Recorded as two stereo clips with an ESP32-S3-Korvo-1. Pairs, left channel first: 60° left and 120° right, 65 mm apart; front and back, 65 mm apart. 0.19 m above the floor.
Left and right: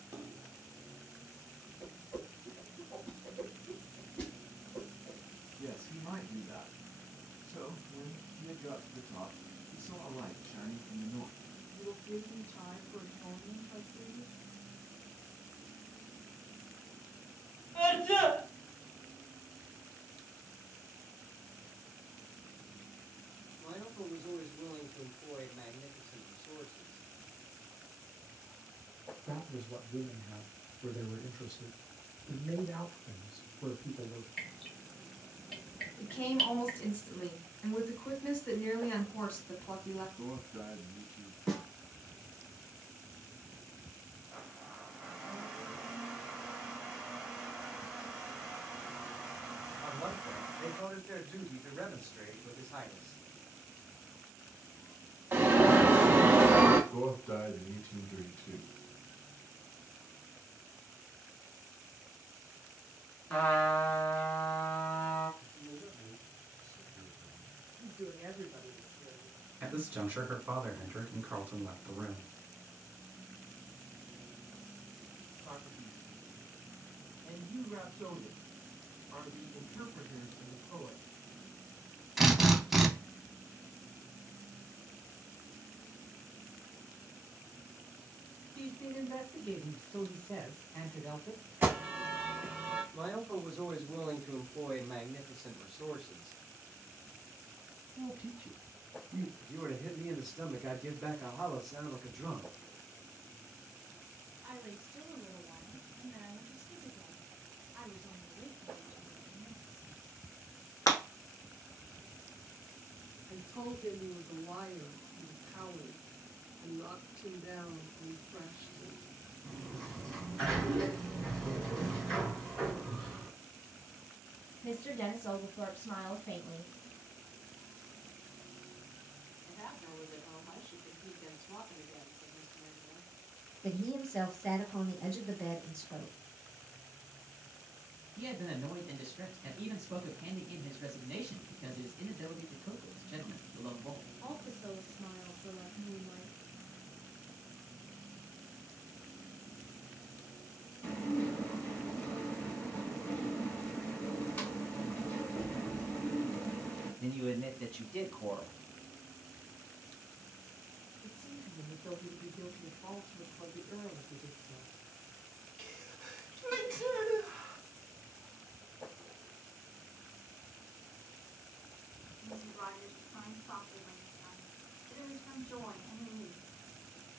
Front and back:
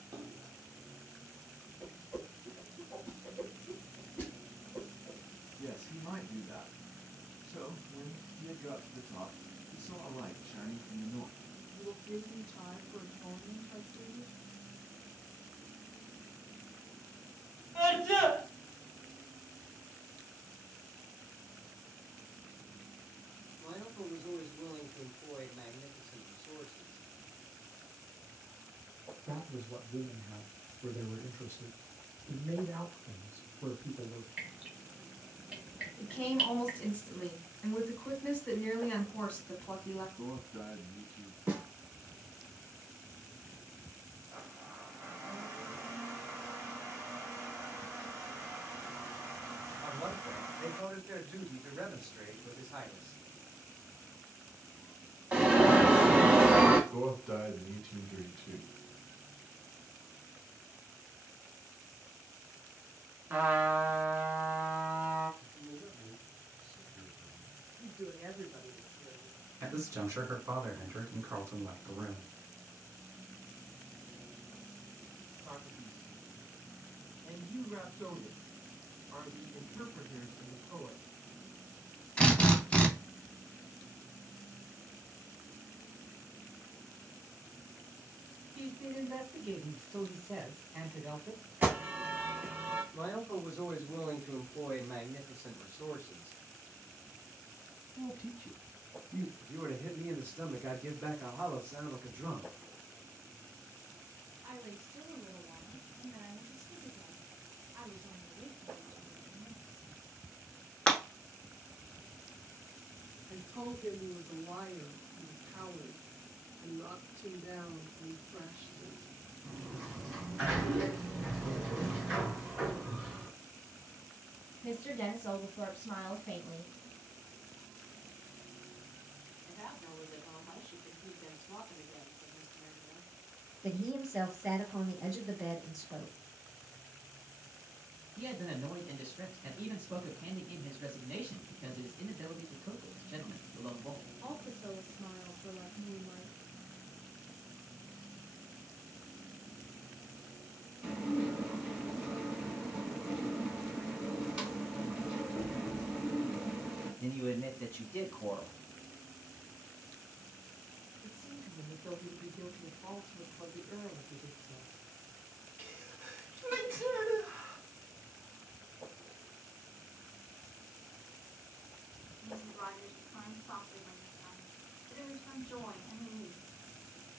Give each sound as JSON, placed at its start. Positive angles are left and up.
{"t": 0.1, "sound": "a splash", "azimuth_deg": -175, "distance_m": 0.9}
{"t": 1.8, "sound": "a whoosh", "azimuth_deg": 20, "distance_m": 1.8}
{"t": 5.6, "sound": "a man speaking", "azimuth_deg": 40, "distance_m": 1.6}
{"t": 11.7, "sound": "a woman speaking", "azimuth_deg": 60, "distance_m": 1.5}
{"t": 17.8, "sound": "a scream", "azimuth_deg": 75, "distance_m": 1.6}
{"t": 23.6, "sound": "a man speaking", "azimuth_deg": 60, "distance_m": 1.1}
{"t": 29.3, "sound": "a man speaking", "azimuth_deg": 165, "distance_m": 1.7}
{"t": 34.4, "sound": "dripping", "azimuth_deg": 135, "distance_m": 0.9}
{"t": 36.0, "sound": "a woman speaking", "azimuth_deg": 50, "distance_m": 1.2}
{"t": 40.2, "sound": "a man speaking", "azimuth_deg": -105, "distance_m": 1.8}
{"t": 41.5, "sound": "a snare drum", "azimuth_deg": 140, "distance_m": 1.2}
{"t": 44.3, "sound": "a blender", "azimuth_deg": 175, "distance_m": 1.4}
{"t": 49.8, "sound": "a man speaking", "azimuth_deg": 85, "distance_m": 1.5}
{"t": 55.3, "sound": "an alarm", "azimuth_deg": -130, "distance_m": 0.8}
{"t": 56.9, "sound": "a man speaking", "azimuth_deg": 85, "distance_m": 1.2}
{"t": 63.3, "sound": "a trumpet", "azimuth_deg": 120, "distance_m": 0.7}
{"t": 65.4, "sound": "a man speaking", "azimuth_deg": 70, "distance_m": 1.6}
{"t": 67.8, "sound": "a woman speaking", "azimuth_deg": -130, "distance_m": 1.1}
{"t": 69.6, "sound": "a man speaking", "azimuth_deg": -170, "distance_m": 1.7}
{"t": 75.4, "sound": "a man speaking", "azimuth_deg": 120, "distance_m": 1.6}
{"t": 82.2, "sound": "a drill", "azimuth_deg": -40, "distance_m": 0.5}
{"t": 88.5, "sound": "a man speaking", "azimuth_deg": 90, "distance_m": 1.2}
{"t": 91.6, "sound": "an alarm", "azimuth_deg": -140, "distance_m": 0.9}
{"t": 92.9, "sound": "a man speaking", "azimuth_deg": 150, "distance_m": 1.8}
{"t": 98.0, "sound": "a man speaking", "azimuth_deg": -105, "distance_m": 1.8}
{"t": 99.4, "sound": "a man speaking", "azimuth_deg": 150, "distance_m": 1.8}
{"t": 104.4, "sound": "a woman speaking", "azimuth_deg": -175, "distance_m": 1.6}
{"t": 110.9, "sound": "breaking glass", "azimuth_deg": 75, "distance_m": 0.7}
{"t": 113.3, "sound": "a woman speaking", "azimuth_deg": -170, "distance_m": 1.7}
{"t": 119.4, "sound": "a sliding door", "azimuth_deg": 135, "distance_m": 1.6}
{"t": 124.6, "sound": "a woman speaking", "azimuth_deg": 35, "distance_m": 1.3}
{"t": 129.4, "sound": "a woman speaking", "azimuth_deg": 40, "distance_m": 1.1}
{"t": 133.6, "sound": "a woman speaking", "azimuth_deg": 105, "distance_m": 1.0}
{"t": 138.2, "sound": "a man speaking", "azimuth_deg": -165, "distance_m": 1.2}
{"t": 144.2, "sound": "a woman speaking", "azimuth_deg": 140, "distance_m": 1.2}
{"t": 150.8, "sound": "dishes clattering", "azimuth_deg": 115, "distance_m": 1.2}
{"t": 157.0, "sound": "a man speaking", "azimuth_deg": 5, "distance_m": 1.1}
{"t": 161.0, "sound": "a woman speaking", "azimuth_deg": 95, "distance_m": 1.3}
{"t": 165.6, "sound": "a sneeze", "azimuth_deg": 135, "distance_m": 1.4}
{"t": 172.2, "sound": "a woman speaking", "azimuth_deg": 45, "distance_m": 1.4}